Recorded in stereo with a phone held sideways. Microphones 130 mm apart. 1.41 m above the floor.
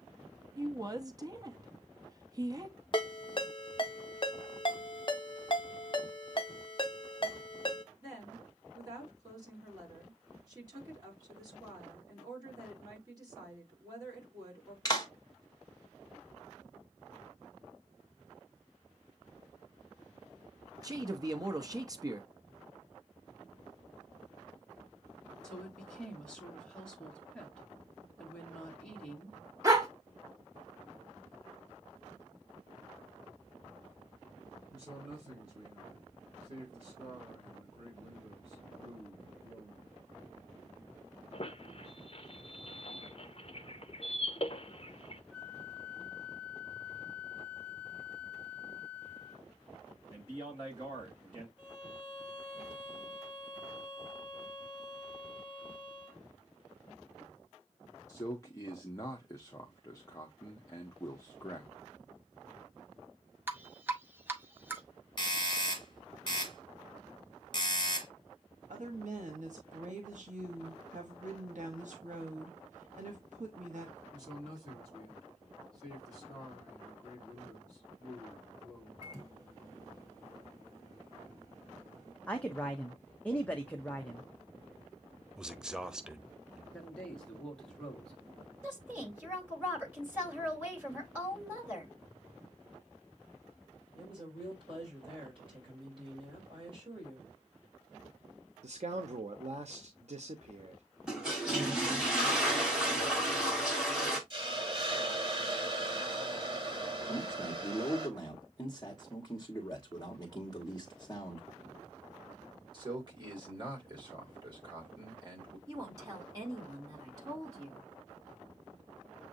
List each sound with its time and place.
0.6 s a woman speaking: 30° right (ahead or behind), 0.7 m
2.9 s a ringtone: 40° left (ahead or behind), 0.8 m
8.0 s a woman speaking: 30° right (ahead or behind), 3 m
14.8 s a clap: 30° left (ahead or behind), 1.1 m
20.8 s a man speaking: 30° right (ahead or behind), 0.6 m
25.4 s a woman speaking: 5° left (ahead or behind), 1.5 m
29.6 s a dog barking: 25° right (ahead or behind), 1.1 m
34.7 s a man speaking: 45° right (ahead or behind), 5 m
41.3 s a squeak: 45° left (ahead or behind), 0.6 m
45.3 s a flute: 25° right (ahead or behind), 0.8 m
50.1 s a man speaking: 40° right (ahead or behind), 5.5 m
51.6 s a violin: 10° right (ahead or behind), 1.2 m
58.1 s a man speaking: 25° left (ahead or behind), 0.8 m
63.5 s dripping: 15° right (ahead or behind), 0.7 m
65.2 s a doorbell: 35° left (ahead or behind), 1.8 m
68.7 s a woman speaking: 70° right (ahead or behind), 1.0 m
74.1 s a man speaking: 30° right (ahead or behind), 2.5 m
79.0 s a microwave: 25° right (ahead or behind), 1.5 m
82.3 s a man speaking: 10° left (ahead or behind), 0.6 m
85.4 s a man speaking: 5° right (ahead or behind), 0.6 m
86.7 s a man speaking: 5° left (ahead or behind), 1.5 m
88.6 s a woman speaking: 15° right (ahead or behind), 2.5 m
93.9 s a woman speaking: 40° right (ahead or behind), 3.5 m
98.6 s a man speaking: 60° right (ahead or behind), 0.7 m
101.1 s a toilet flushing: 5° right (ahead or behind), 1.9 m
104.3 s a hiss: 35° right (ahead or behind), 1.4 m
107.1 s a man speaking: 25° left (ahead or behind), 1.3 m
112.7 s a man speaking: 35° right (ahead or behind), 2.5 m
115.7 s a woman speaking: 25° right (ahead or behind), 2.5 m